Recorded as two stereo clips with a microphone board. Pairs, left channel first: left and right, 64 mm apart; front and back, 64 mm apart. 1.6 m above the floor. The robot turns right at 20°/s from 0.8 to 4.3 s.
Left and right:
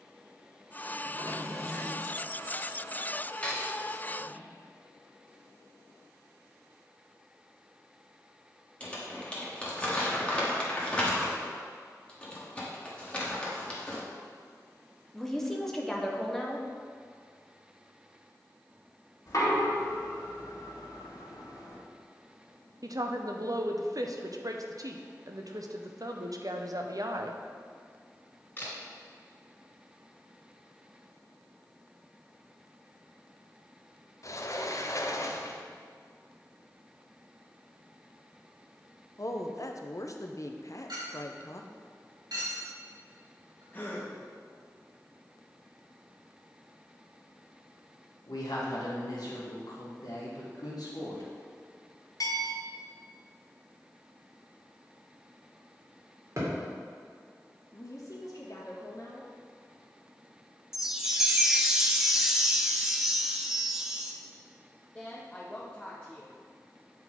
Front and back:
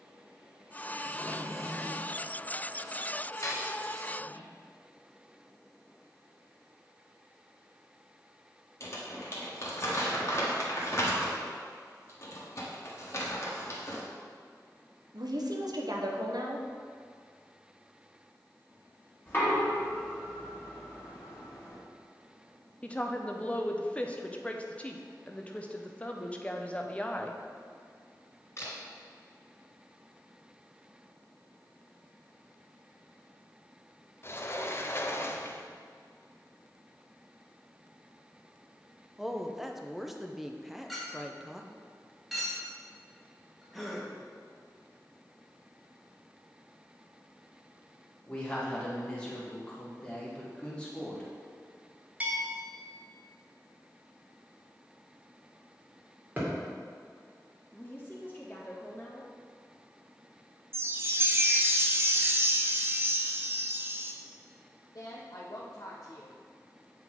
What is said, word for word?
Will you see Mister Gathercole now? He taught him the blow with the fist which breaks the teeth, and the twist of the thumb which gouges out the eye. Oh, that's worse than being patched, cried Tot. We have had a miserable cold day, but good sport. Will you see Mister Gathercole now? Then I won't talk to you.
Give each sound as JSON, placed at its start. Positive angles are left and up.
{"t": 1.0, "sound": "a drawer", "azimuth_deg": -70, "distance_m": 2.5}
{"t": 3.4, "sound": "cutlery clinking", "azimuth_deg": 20, "distance_m": 1.1}
{"t": 8.8, "sound": "crumpling", "azimuth_deg": 25, "distance_m": 1.4}
{"t": 15.1, "sound": "a woman speaking", "azimuth_deg": 175, "distance_m": 0.8}
{"t": 19.3, "sound": "knocking", "azimuth_deg": 60, "distance_m": 2.0}
{"t": 22.8, "sound": "a woman speaking", "azimuth_deg": -70, "distance_m": 0.6}
{"t": 28.6, "sound": "a camera shutter", "azimuth_deg": 35, "distance_m": 2.5}
{"t": 34.2, "sound": "a sliding door", "azimuth_deg": 50, "distance_m": 0.5}
{"t": 39.2, "sound": "a woman speaking", "azimuth_deg": 95, "distance_m": 0.6}
{"t": 40.9, "sound": "a clink", "azimuth_deg": -95, "distance_m": 2.5}
{"t": 43.7, "sound": "a gasp", "azimuth_deg": 85, "distance_m": 1.0}
{"t": 48.3, "sound": "a man speaking", "azimuth_deg": 75, "distance_m": 1.7}
{"t": 52.2, "sound": "a bell", "azimuth_deg": 110, "distance_m": 0.9}
{"t": 56.4, "sound": "a thud", "azimuth_deg": -120, "distance_m": 2.0}
{"t": 57.7, "sound": "a woman speaking", "azimuth_deg": 60, "distance_m": 1.6}
{"t": 60.7, "sound": "a chime", "azimuth_deg": -170, "distance_m": 0.6}
{"t": 65.0, "sound": "a woman speaking", "azimuth_deg": 15, "distance_m": 0.7}